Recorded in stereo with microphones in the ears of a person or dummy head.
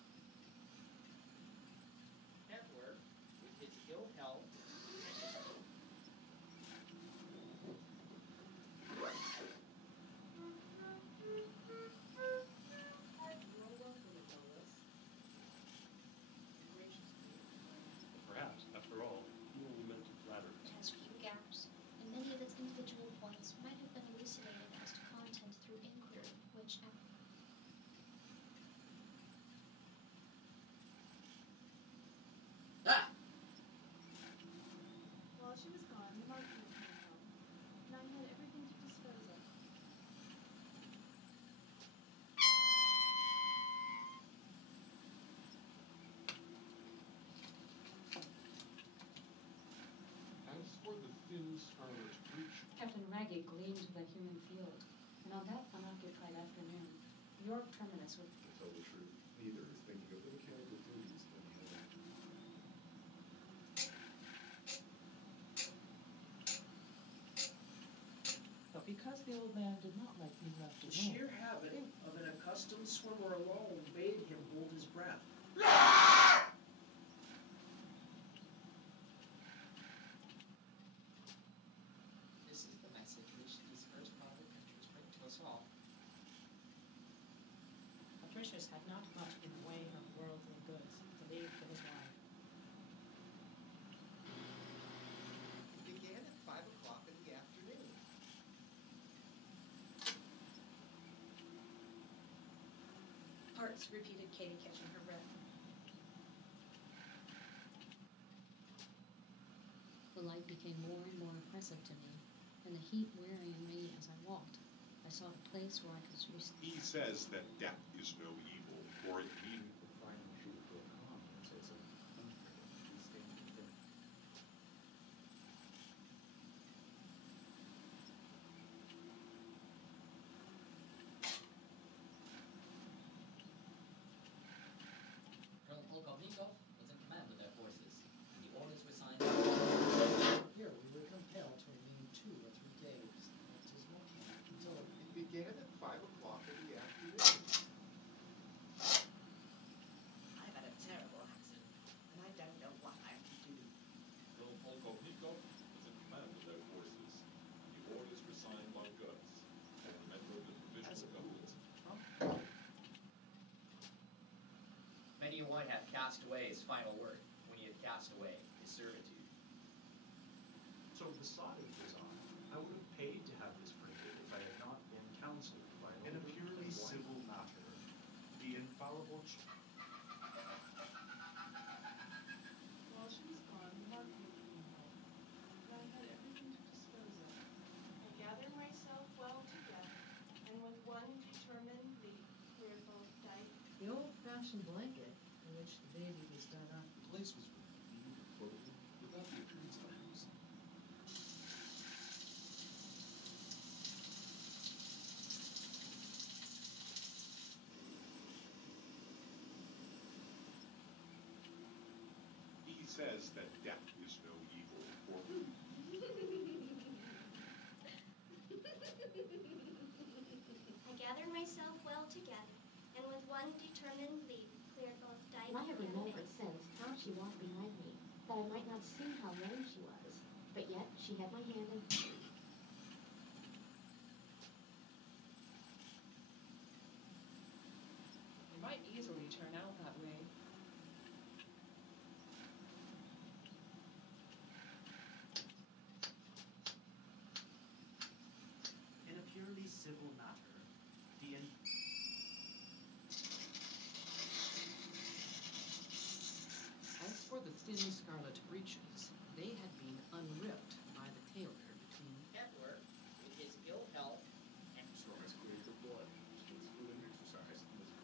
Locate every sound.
2.5 s a man speaking: centre (ahead or behind), 1.1 m
4.5 s a zipper: 35° right (ahead or behind), 1.5 m
10.3 s a flute: 60° right (ahead or behind), 0.9 m
13.4 s a woman speaking: 45° right (ahead or behind), 1.1 m
18.1 s a man speaking: 25° left (ahead or behind), 0.7 m
20.6 s a woman speaking: 35° left (ahead or behind), 0.8 m
32.9 s a shout: 60° right (ahead or behind), 1.0 m
35.4 s a woman speaking: 20° left (ahead or behind), 0.6 m
42.4 s a trumpet: 40° left (ahead or behind), 0.8 m
46.3 s a clink: 20° left (ahead or behind), 0.5 m
50.5 s a man speaking: 5° right (ahead or behind), 0.7 m
52.8 s a woman speaking: 20° left (ahead or behind), 1.2 m
58.3 s a man speaking: 45° right (ahead or behind), 1.2 m
63.8 s ticking: 10° left (ahead or behind), 0.7 m
68.7 s a woman speaking: 5° left (ahead or behind), 1.1 m
70.9 s a woman speaking: 40° left (ahead or behind), 0.7 m
75.6 s a scream: 50° left (ahead or behind), 0.7 m
82.5 s a man speaking: 35° right (ahead or behind), 1.5 m
88.2 s a man speaking: 30° left (ahead or behind), 0.6 m
94.2 s a microwave: 40° left (ahead or behind), 1.4 m
95.7 s a man speaking: 35° left (ahead or behind), 0.7 m
100.0 s a crack: 5° left (ahead or behind), 0.5 m
103.5 s a woman speaking: 20° left (ahead or behind), 0.9 m
110.2 s a woman speaking: 25° left (ahead or behind), 0.5 m
116.6 s a man speaking: 50° left (ahead or behind), 0.6 m
119.8 s a man speaking: 45° left (ahead or behind), 0.8 m
131.2 s tearing paper: 45° left (ahead or behind), 0.6 m
135.7 s a man speaking: 35° right (ahead or behind), 1.4 m
139.2 s a sliding door: 35° left (ahead or behind), 0.7 m
140.5 s a man speaking: 30° left (ahead or behind), 1.4 m
145.0 s a man speaking: centre (ahead or behind), 0.8 m
147.2 s scissors: 70° left (ahead or behind), 0.9 m
150.3 s a man speaking: 10° right (ahead or behind), 1.2 m
154.3 s a man speaking: 60° right (ahead or behind), 1.0 m
160.8 s a man speaking: 85° left, 0.6 m
162.2 s knocking: 70° right (ahead or behind), 1.0 m
165.2 s a man speaking: 65° right (ahead or behind), 1.0 m
170.9 s a woman speaking: 75° right (ahead or behind), 0.8 m
176.0 s a man speaking: 25° left (ahead or behind), 1.3 m
179.5 s a squeak: 30° right (ahead or behind), 0.8 m
182.9 s a woman speaking: 35° right (ahead or behind), 1.4 m
188.0 s a woman speaking: 40° left (ahead or behind), 1.1 m
193.8 s a woman speaking: 15° right (ahead or behind), 0.6 m
197.0 s a man speaking: 55° left (ahead or behind), 1.0 m
201.1 s frying: 35° right (ahead or behind), 1.4 m
207.7 s boiling: 25° right (ahead or behind), 1.2 m
212.7 s a man speaking: 45° right (ahead or behind), 0.8 m
215.3 s laughter: 35° left (ahead or behind), 0.6 m
220.8 s a woman speaking: 45° left (ahead or behind), 1.0 m
225.5 s a woman speaking: 10° left (ahead or behind), 1.0 m
231.9 s a clunk: 35° left (ahead or behind), 0.6 m
238.5 s a woman speaking: 30° left (ahead or behind), 0.8 m
245.3 s scissors: 25° right (ahead or behind), 1.0 m
249.1 s a man speaking: 60° right (ahead or behind), 1.0 m
251.7 s a ringtone: 30° left (ahead or behind), 1.2 m
253.1 s tearing paper: 45° left (ahead or behind), 1.0 m
257.0 s a man speaking: centre (ahead or behind), 0.5 m
262.3 s a man speaking: 35° left (ahead or behind), 1.0 m
264.9 s a man speaking: 50° right (ahead or behind), 0.8 m